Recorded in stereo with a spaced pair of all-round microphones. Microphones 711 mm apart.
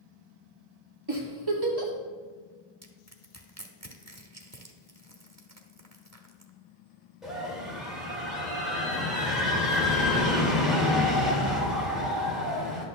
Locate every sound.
1.1 s a giggle: 30° right (ahead or behind), 1.5 m
2.8 s crushing: 20° right (ahead or behind), 0.9 m
7.2 s a scream: centre (ahead or behind), 3.5 m